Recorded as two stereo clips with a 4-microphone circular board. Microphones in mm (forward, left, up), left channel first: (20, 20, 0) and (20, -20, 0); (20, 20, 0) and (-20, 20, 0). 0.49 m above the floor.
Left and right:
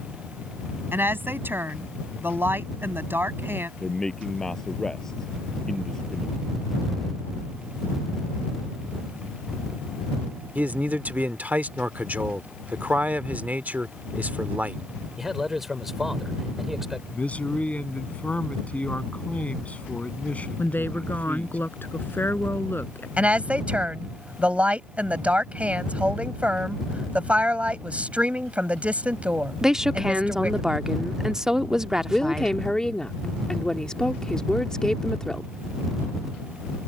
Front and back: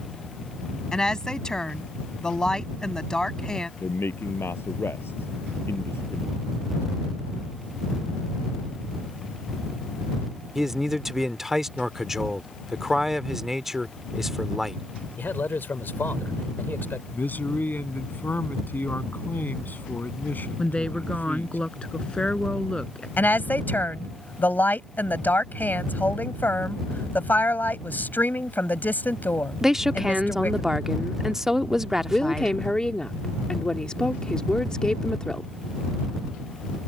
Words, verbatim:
And as they turn, the light and the dark hand, they're making mass arrests indiscriminately. He is neither to be enticed nor cajoled. The cry of his nature is for light. He had letters from his father, and he expected... Misery and infirmity are claims for admission. When they were gone, Gluck took a farewell look. And as they turned, the light and the dark hands holding firm, the firelight was streaming from the distant door. They shook hands on the bargain, and so it was ratified. Will came hurrying up, and when he spoke, his words gave them a thrill.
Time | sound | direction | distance
0.9 | a woman speaking | 75° right | ?
3.8 | a man speaking | 15° left | ?
10.6 | a man speaking | 105° right | ?
15.2 | a man speaking | 5° right | ?
17.1 | a man speaking | 40° left | ?
20.6 | a woman speaking | 65° left | ?
23.2 | a woman speaking | 35° right | ?
29.6 | a woman speaking | 125° right | ?
32.1 | a woman speaking | 45° left | ?